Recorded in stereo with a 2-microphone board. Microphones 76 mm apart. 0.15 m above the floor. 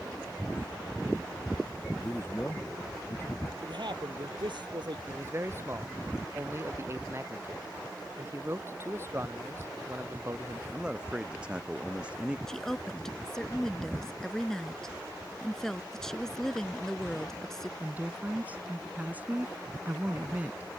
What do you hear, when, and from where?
2.0 s a man speaking: 25° left (ahead or behind)
3.6 s a man speaking: 70° right (ahead or behind)
5.1 s a man speaking: 30° right (ahead or behind)
10.7 s a man speaking: 10° right (ahead or behind)
12.5 s a woman speaking: 5° left (ahead or behind)
17.8 s a woman speaking: 20° right (ahead or behind)